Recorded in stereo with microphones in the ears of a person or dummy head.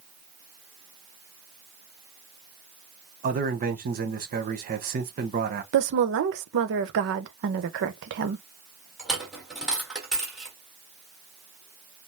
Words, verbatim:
Other inventions and discoveries have since been brought up. The Smolensk Mother of God, another corrected him.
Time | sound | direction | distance
3.2 | a man speaking | 40° right (ahead or behind) | 1.2 m
5.7 | a woman speaking | 60° right (ahead or behind) | 0.9 m
9.0 | a dropped coin | 5° right (ahead or behind) | 1.7 m